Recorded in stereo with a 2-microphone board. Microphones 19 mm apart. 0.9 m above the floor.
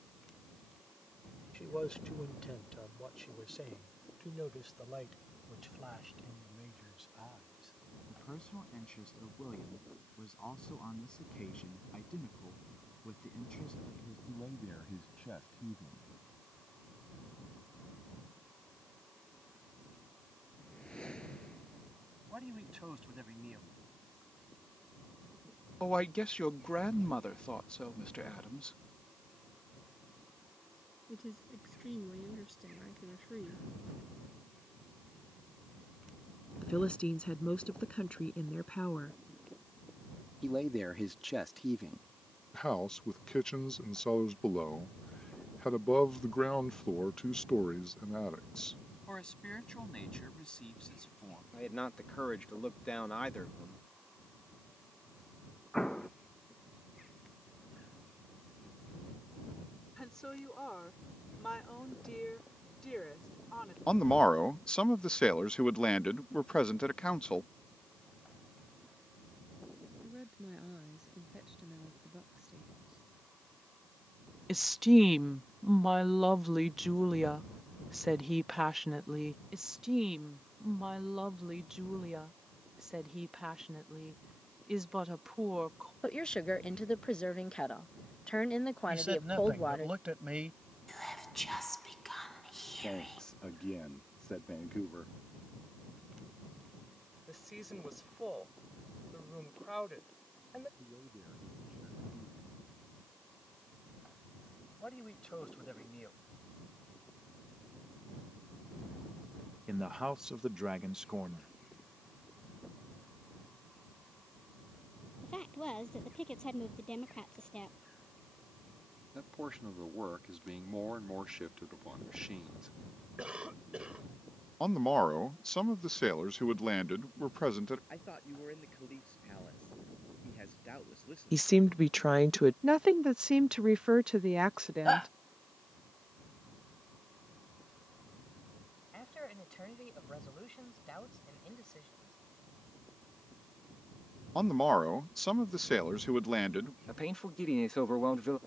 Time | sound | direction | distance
1.5 | a man speaking | 55° left (ahead or behind) | ?
8.1 | a man speaking | 60° left (ahead or behind) | ?
14.3 | a man speaking | 80° left | ?
20.6 | a whoosh | 65° left (ahead or behind) | ?
22.3 | a man speaking | 45° right (ahead or behind) | ?
25.8 | a woman speaking | 60° left (ahead or behind) | ?
31.1 | a woman speaking | 5° left (ahead or behind) | ?
36.6 | a woman speaking | 80° left | ?
40.4 | a man speaking | 10° left (ahead or behind) | ?
42.5 | a man speaking | 35° left (ahead or behind) | ?
49.1 | a man speaking | 55° left (ahead or behind) | ?
51.5 | a man speaking | 50° left (ahead or behind) | ?
55.7 | an explosion | 40° left (ahead or behind) | ?
60.0 | a woman speaking | 35° left (ahead or behind) | ?
63.9 | a man speaking | 55° left (ahead or behind) | ?
70.0 | a woman speaking | 25° right (ahead or behind) | ?
74.5 | a woman speaking | 15° right (ahead or behind) | ?
79.5 | a woman speaking | 25° right (ahead or behind) | ?
86.0 | a woman speaking | 50° left (ahead or behind) | ?
88.9 | a man speaking | 70° right (ahead or behind) | ?
90.9 | whispering | 10° left (ahead or behind) | ?
92.8 | a man speaking | 50° left (ahead or behind) | ?
97.3 | a woman speaking | centre (ahead or behind) | ?
100.8 | a man speaking | 40° right (ahead or behind) | ?
104.8 | a man speaking | 45° left (ahead or behind) | ?
109.7 | a man speaking | 40° right (ahead or behind) | ?
115.2 | a woman speaking | 55° left (ahead or behind) | ?
119.1 | a man speaking | 35° right (ahead or behind) | ?
123.2 | a cough | 80° right | ?
124.6 | a man speaking | 25° left (ahead or behind) | ?
127.9 | a man speaking | 90° left | ?
131.3 | a woman speaking | 5° left (ahead or behind) | ?
132.6 | a woman speaking | 55° right (ahead or behind) | ?
134.8 | a shout | 15° left (ahead or behind) | ?
138.9 | a man speaking | 35° left (ahead or behind) | ?
144.3 | a man speaking | 15° left (ahead or behind) | ?
146.9 | a man speaking | 30° left (ahead or behind) | ?